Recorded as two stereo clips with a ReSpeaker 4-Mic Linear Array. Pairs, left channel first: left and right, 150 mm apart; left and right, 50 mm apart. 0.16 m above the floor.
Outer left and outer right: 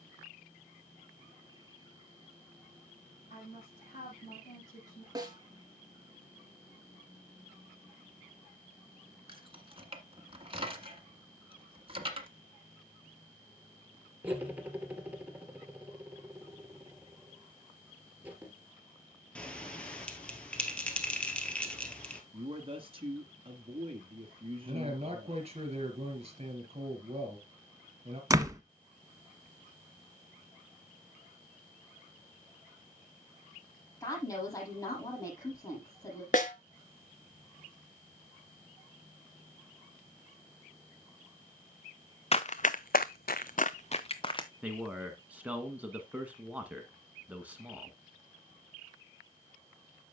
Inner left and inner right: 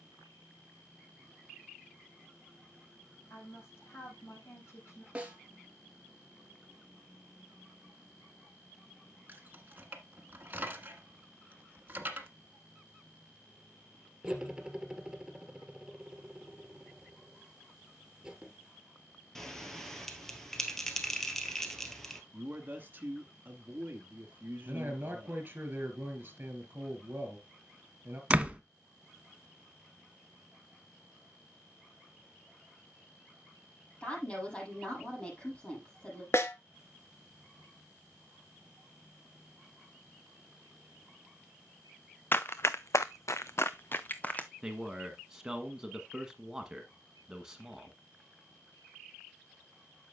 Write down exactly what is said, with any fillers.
I must have my antiques now. You are thus to avoid the effusion. And I am not quite sure they are going to stand the cold well. You know? God knows I do not want to make complaints, said Luke. They were stones of the first water, though small.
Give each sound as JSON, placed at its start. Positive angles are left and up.
{"t": 3.3, "sound": "a woman speaking", "side_deg": 60, "distance_m": 6.0}
{"t": 5.2, "sound": "a snare drum", "side_deg": -25, "distance_m": 1.8}
{"t": 9.3, "sound": "keys jangling", "side_deg": -40, "distance_m": 1.5}
{"t": 14.2, "sound": "cutlery clinking", "side_deg": -10, "distance_m": 1.6}
{"t": 19.4, "sound": "a bell", "side_deg": 5, "distance_m": 1.6}
{"t": 22.3, "sound": "a man speaking", "side_deg": -40, "distance_m": 1.6}
{"t": 24.6, "sound": "a man speaking", "side_deg": -40, "distance_m": 3.5}
{"t": 28.3, "sound": "a door slam", "side_deg": -25, "distance_m": 0.9}
{"t": 34.0, "sound": "a woman speaking", "side_deg": 20, "distance_m": 6.5}
{"t": 36.3, "sound": "a snare drum", "side_deg": 60, "distance_m": 1.2}
{"t": 42.3, "sound": "running footsteps", "side_deg": 45, "distance_m": 0.9}
{"t": 44.6, "sound": "a man speaking", "side_deg": -10, "distance_m": 1.2}